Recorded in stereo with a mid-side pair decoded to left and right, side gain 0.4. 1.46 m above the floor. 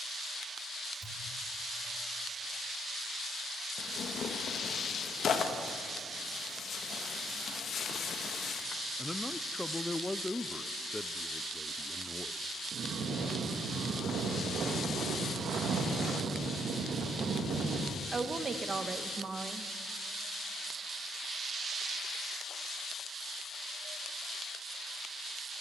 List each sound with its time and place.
1.0 s a pop: 15° left, 8 m
3.8 s tearing paper: 60° left, 1.5 m
9.0 s a man speaking: 5° left, 0.5 m
12.7 s snoring: 65° right, 1.6 m
18.1 s a woman speaking: 40° right, 1.2 m